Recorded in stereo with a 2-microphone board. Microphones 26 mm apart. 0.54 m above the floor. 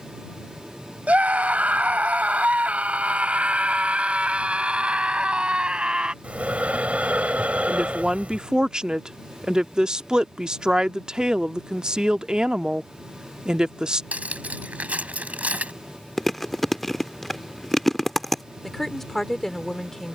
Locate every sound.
1.1 s a scream: 70° right (ahead or behind); by 6.1 s 35° right (ahead or behind)
6.2 s breathing: 65° right (ahead or behind)
7.7 s a woman speaking: 30° right (ahead or behind)
14.1 s cutlery clinking: 80° right
16.2 s chewing: 10° left (ahead or behind)
18.6 s a woman speaking: 10° left (ahead or behind)